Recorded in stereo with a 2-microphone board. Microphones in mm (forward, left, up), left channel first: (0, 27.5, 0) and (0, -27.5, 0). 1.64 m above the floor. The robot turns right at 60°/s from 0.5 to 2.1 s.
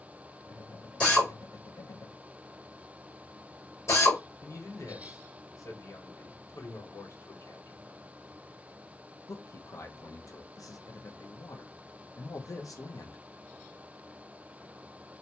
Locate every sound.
1.0 s a drill: 10° left (ahead or behind), 1.5 m; by 4.2 s 55° left (ahead or behind), 1.5 m
4.4 s a man speaking: 75° left (ahead or behind), 1.3 m
9.3 s a man speaking: 80° left, 0.6 m